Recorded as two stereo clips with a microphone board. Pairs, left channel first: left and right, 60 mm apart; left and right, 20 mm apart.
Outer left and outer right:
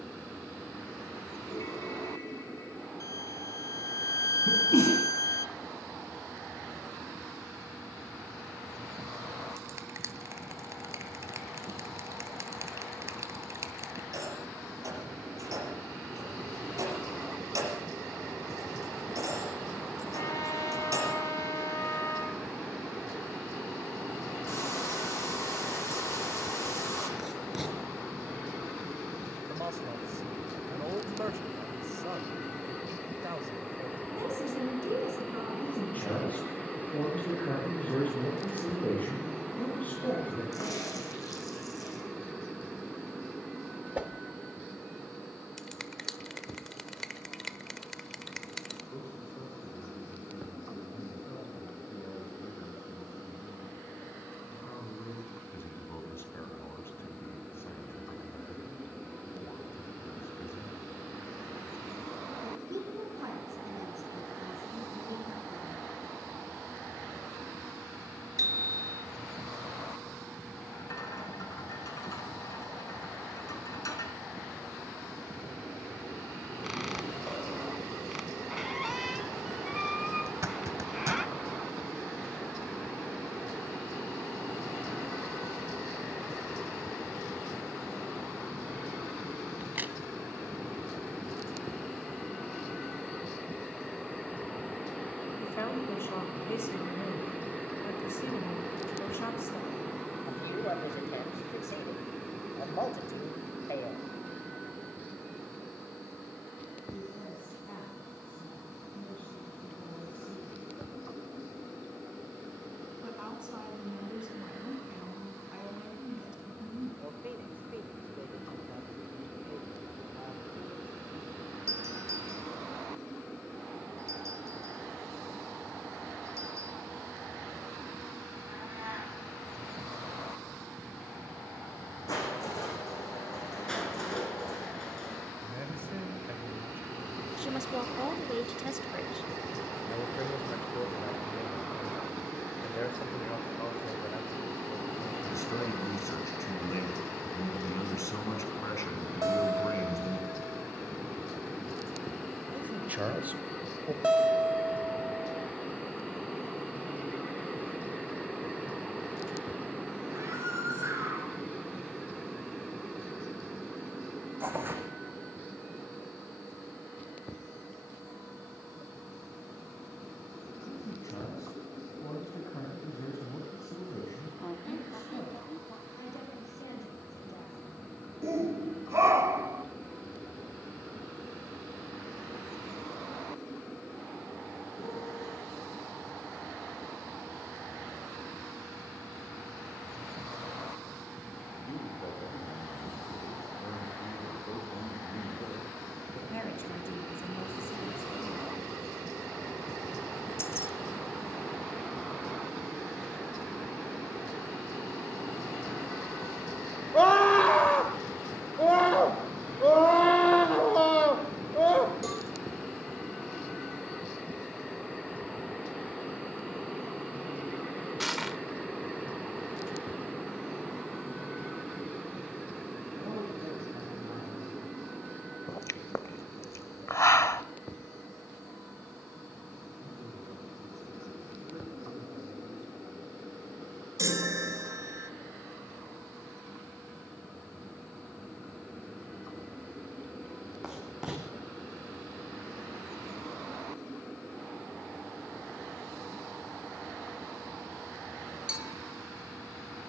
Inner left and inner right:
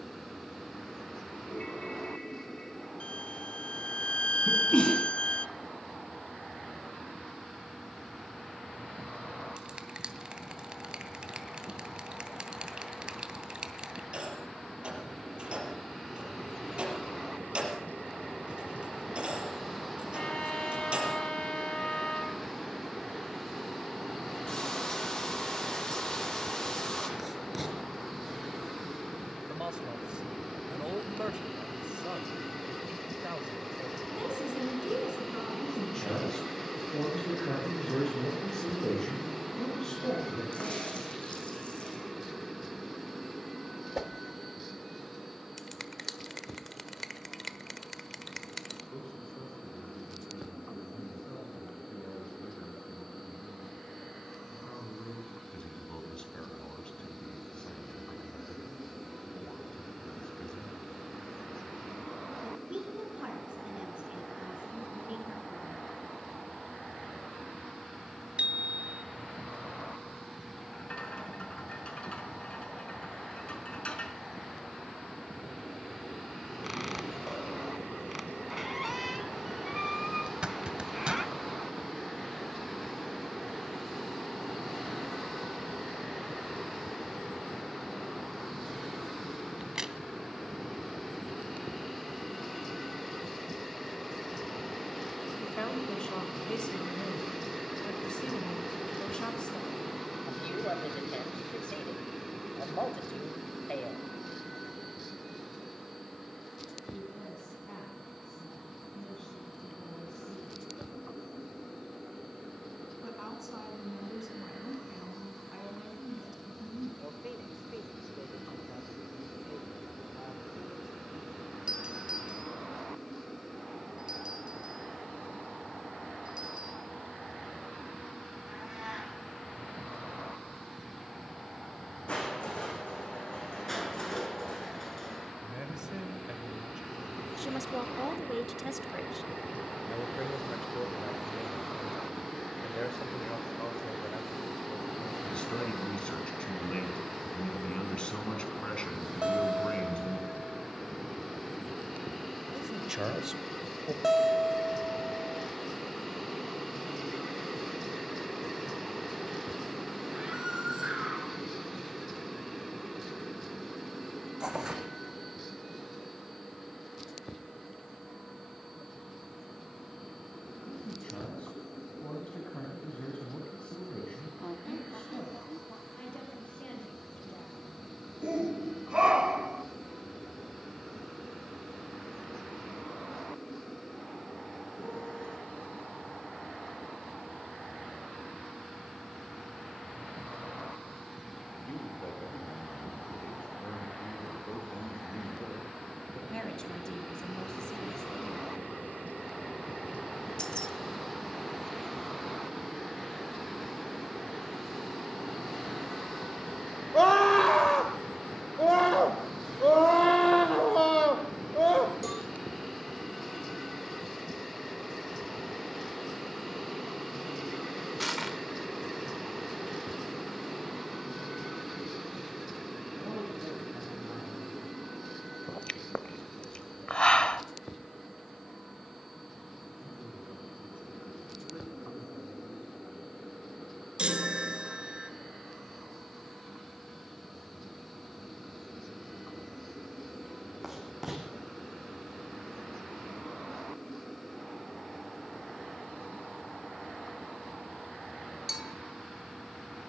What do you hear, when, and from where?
1.5 s a ringtone: 75° left (ahead or behind), 6 m
3.0 s a violin: 65° left (ahead or behind), 0.7 m
4.5 s a sneeze: 55° left (ahead or behind), 4 m
9.6 s a finger snap: 55° right (ahead or behind), 2.5 m
14.1 s a rattle: 65° right (ahead or behind), 6 m
20.1 s a trumpet: 70° left (ahead or behind), 3.5 m
24.5 s frying: 45° left (ahead or behind), 9 m
27.2 s writing: 5° right (ahead or behind), 5.5 m
29.5 s a man speaking: 55° right (ahead or behind), 1.3 m
34.1 s a woman speaking: 50° right (ahead or behind), 4.5 m
35.6 s a man speaking: 25° left (ahead or behind), 10 m
40.5 s a crack: 80° left, 7.5 m
44.0 s a whoosh: 20° right (ahead or behind), 0.9 m
45.6 s a finger snap: 10° left (ahead or behind), 1.4 m
48.9 s a man speaking: 40° left (ahead or behind), 6 m
55.5 s a man speaking: 45° left (ahead or behind), 3 m
62.4 s a woman speaking: 70° right (ahead or behind), 5.5 m
68.4 s a bicycle bell: 70° right (ahead or behind), 2 m
70.7 s a rattle: 75° left (ahead or behind), 4 m
76.6 s a squeak: 5° right (ahead or behind), 1.4 m
80.3 s a zipper: 60° right (ahead or behind), 0.7 m
89.6 s a crack: 35° right (ahead or behind), 1.0 m
95.4 s a woman speaking: 45° left (ahead or behind), 2.0 m
100.3 s a man speaking: 55° left (ahead or behind), 2 m
106.9 s a woman speaking: 30° left (ahead or behind), 4.5 m
113.0 s a woman speaking: 15° right (ahead or behind), 4 m
117.0 s a man speaking: 30° right (ahead or behind), 1.0 m
121.7 s a doorbell: 55° right (ahead or behind), 5 m
128.5 s a cat meowing: 35° right (ahead or behind), 9 m
132.1 s crushing: 80° left, 10 m
133.7 s crushing: 15° left (ahead or behind), 7 m
135.4 s a man speaking: 40° right (ahead or behind), 1.7 m
137.4 s a woman speaking: 15° right (ahead or behind), 0.9 m
139.9 s a man speaking: 40° left (ahead or behind), 1.5 m
145.2 s a man speaking: 60° left (ahead or behind), 4.5 m
149.2 s a guitar: 75° right (ahead or behind), 0.7 m
152.5 s a man speaking: 30° right (ahead or behind), 1.4 m
154.0 s a guitar: 20° right (ahead or behind), 1.5 m
160.1 s a scream: 55° right (ahead or behind), 6 m
164.4 s tearing paper: 35° right (ahead or behind), 3 m
170.7 s a man speaking: 70° left (ahead or behind), 3.5 m
174.4 s a squeak: 15° left (ahead or behind), 2.5 m
175.9 s a woman speaking: 85° left, 10 m
178.2 s a shout: 55° right (ahead or behind), 1.6 m
184.8 s a piano: 65° left (ahead or behind), 2.0 m
191.4 s a man speaking: 80° left, 6.5 m
196.3 s a woman speaking: 40° left (ahead or behind), 2.5 m
200.4 s keys jangling: 50° left (ahead or behind), 1.6 m
206.9 s a scream: 20° left (ahead or behind), 1.7 m
212.0 s a cowbell: centre (ahead or behind), 4.5 m
218.0 s crushing: centre (ahead or behind), 1.2 m
222.9 s a man speaking: 80° right, 6.5 m
225.5 s a pop: 55° left (ahead or behind), 0.8 m
229.8 s a man speaking: 75° right (ahead or behind), 6 m
234.0 s a chime: 60° right (ahead or behind), 1.6 m
240.6 s writing: 10° right (ahead or behind), 4.5 m
248.5 s a bell: 15° right (ahead or behind), 3 m